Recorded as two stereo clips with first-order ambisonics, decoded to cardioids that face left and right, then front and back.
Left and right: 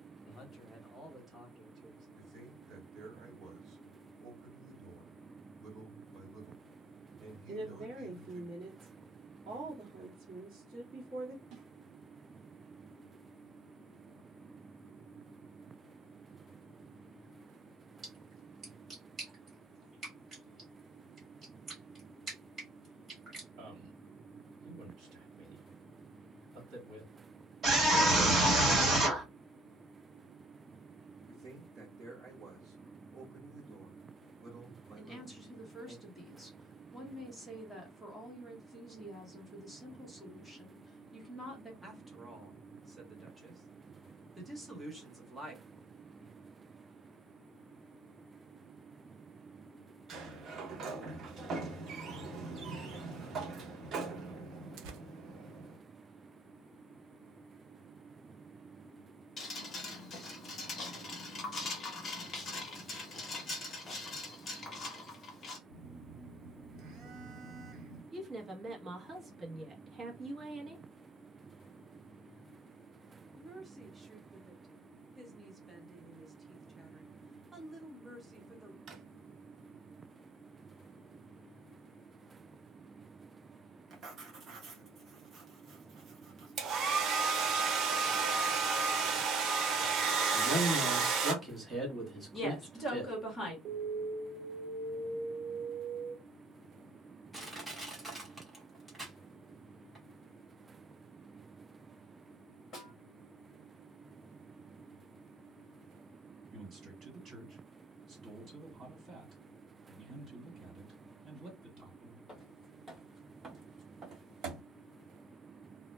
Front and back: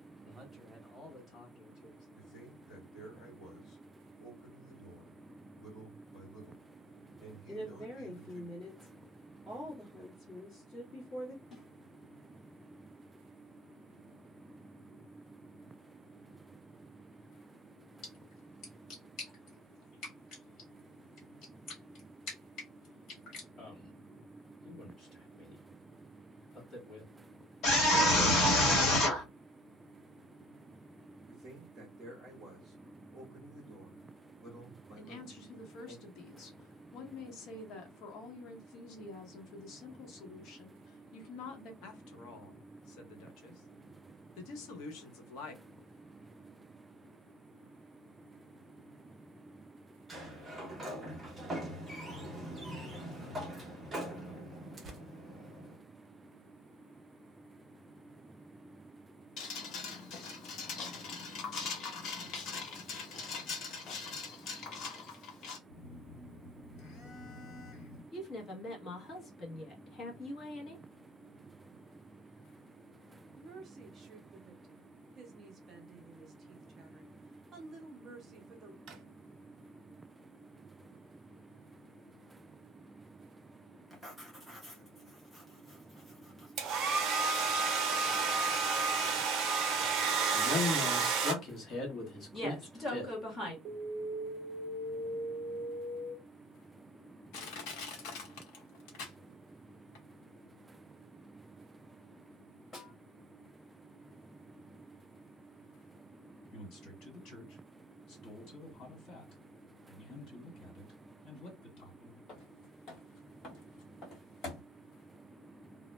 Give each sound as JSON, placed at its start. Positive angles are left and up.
{"t": 0.2, "sound": "a man speaking", "azimuth_deg": 115, "distance_m": 0.9}
{"t": 2.2, "sound": "a man speaking", "azimuth_deg": -40, "distance_m": 1.5}
{"t": 7.5, "sound": "a woman speaking", "azimuth_deg": -45, "distance_m": 1.1}
{"t": 11.5, "sound": "a snare drum", "azimuth_deg": -70, "distance_m": 1.3}
{"t": 18.0, "sound": "a splash", "azimuth_deg": -25, "distance_m": 1.4}
{"t": 23.6, "sound": "a man speaking", "azimuth_deg": -65, "distance_m": 1.4}
{"t": 27.6, "sound": "a scream", "azimuth_deg": -30, "distance_m": 1.5}
{"t": 31.3, "sound": "a man speaking", "azimuth_deg": -120, "distance_m": 1.0}
{"t": 35.0, "sound": "a woman speaking", "azimuth_deg": 5, "distance_m": 0.9}
{"t": 41.8, "sound": "a man speaking", "azimuth_deg": -5, "distance_m": 0.9}
{"t": 50.1, "sound": "a sliding door", "azimuth_deg": -110, "distance_m": 0.6}
{"t": 54.8, "sound": "tearing paper", "azimuth_deg": -110, "distance_m": 0.6}
{"t": 59.4, "sound": "dripping", "azimuth_deg": 35, "distance_m": 0.6}
{"t": 65.7, "sound": "a phone buzzing", "azimuth_deg": -40, "distance_m": 1.2}
{"t": 68.1, "sound": "a woman speaking", "azimuth_deg": -35, "distance_m": 0.8}
{"t": 73.3, "sound": "a woman speaking", "azimuth_deg": -170, "distance_m": 0.6}
{"t": 78.9, "sound": "a drawer", "azimuth_deg": -140, "distance_m": 0.7}
{"t": 83.9, "sound": "writing", "azimuth_deg": -80, "distance_m": 0.7}
{"t": 86.6, "sound": "a hair dryer", "azimuth_deg": -140, "distance_m": 0.5}
{"t": 90.3, "sound": "a man speaking", "azimuth_deg": -10, "distance_m": 1.0}
{"t": 92.3, "sound": "a woman speaking", "azimuth_deg": 40, "distance_m": 1.0}
{"t": 93.7, "sound": "an alarm", "azimuth_deg": -115, "distance_m": 0.8}
{"t": 97.3, "sound": "crushing", "azimuth_deg": -5, "distance_m": 0.8}
{"t": 102.7, "sound": "a snare drum", "azimuth_deg": 60, "distance_m": 1.0}
{"t": 106.5, "sound": "a man speaking", "azimuth_deg": -35, "distance_m": 1.5}
{"t": 112.3, "sound": "footsteps", "azimuth_deg": 25, "distance_m": 1.0}